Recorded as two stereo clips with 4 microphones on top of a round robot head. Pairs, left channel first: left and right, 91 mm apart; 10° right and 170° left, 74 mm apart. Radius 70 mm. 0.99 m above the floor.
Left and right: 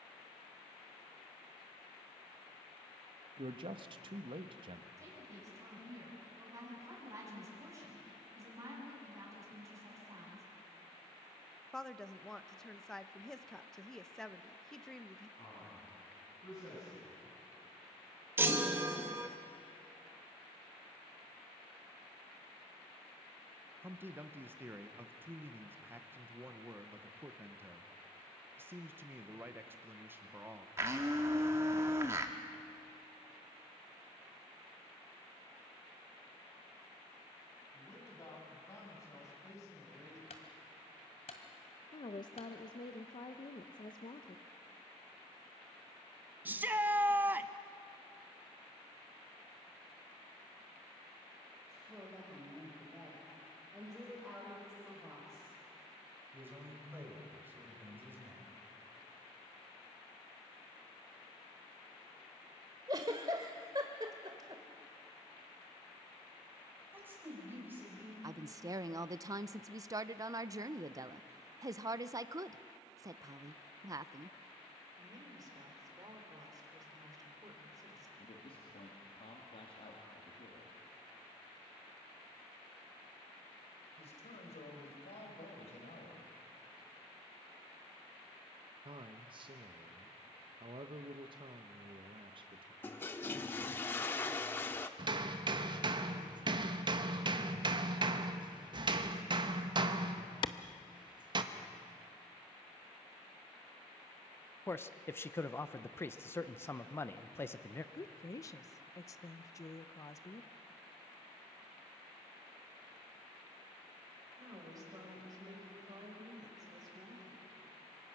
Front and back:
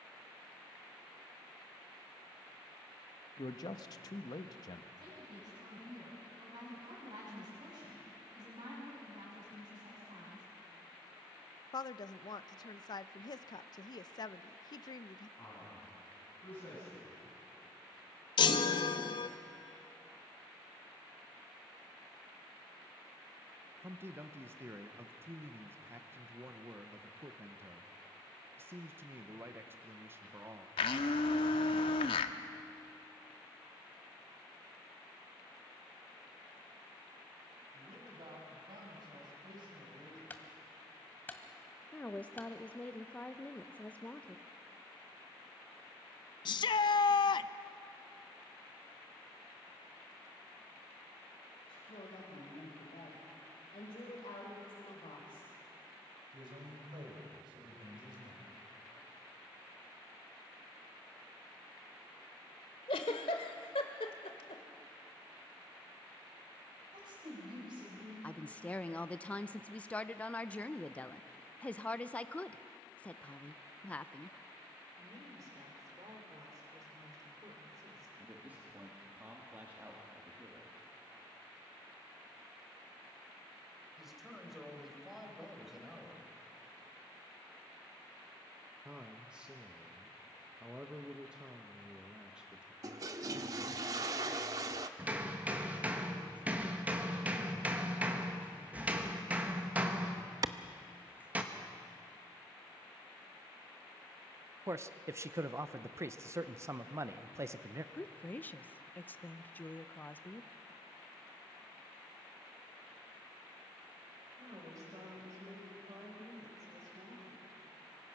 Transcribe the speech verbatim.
You're just too late, Jenny. Take a peek to top of meter, along with Father Latin's portion, is a firework about as big as a set of flags. Father doesn't want to turn aside from his cup till he is seventy. He dreamed of it. Ah, precisely. Humpty Dumpty's theory of three units packed into one word like a portmanteau seems to me the right explanation for all. He looked about and found themselves facing a great... I always thought it was made in five units, as wanted. Shit! Poor Ducky moved the bed and drew it out of its little box. He has only played with it so he can ease his mind. What's the use of being... I've been staring all the time since we started on our journey, Adela. As hard as I could, said Polly, laughing. In many respects, Wallowfrost was the most important citizen. And at this point, Tom flashed out like a hero. His turns are only five dollars an hour. Time, similarly, however little time may be elapsed between... Of course, if she could have offered the priest a certain sum of money in place of the miracle... Good gracious, exclaimed Julia Crosby. I always thought it was made in five units, as wanted.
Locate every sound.
3.4 s a man speaking: 55° right, 1.0 m
5.0 s a woman speaking: 145° right, 7 m
11.7 s a woman speaking: 5° left, 0.7 m
15.4 s a man speaking: 50° left, 8.5 m
18.4 s a chime: 20° right, 1.2 m
23.8 s a man speaking: 145° right, 0.9 m
30.8 s a blender: 20° right, 0.8 m
37.7 s a man speaking: 145° left, 6 m
40.3 s a clunk: 55° left, 1.8 m
41.9 s a woman speaking: 55° left, 0.8 m
46.5 s a shout: 20° right, 0.7 m
51.7 s a woman speaking: straight ahead, 4 m
56.3 s a man speaking: 155° right, 5.5 m
62.9 s a giggle: 30° right, 1.3 m
66.9 s a woman speaking: 155° right, 5 m
68.2 s a woman speaking: 75° right, 0.6 m
75.0 s a woman speaking: 140° right, 3.5 m
78.2 s a man speaking: 100° left, 2.5 m
84.0 s a man speaking: 80° left, 4 m
88.8 s a man speaking: 115° right, 0.9 m
92.8 s a toilet flushing: 150° left, 0.6 m
95.0 s hammering: 120° right, 1.3 m
100.4 s a clap: 125° left, 0.8 m
104.7 s a man speaking: 140° left, 0.8 m
107.9 s a woman speaking: 45° left, 0.7 m
114.4 s a woman speaking: 140° right, 5.5 m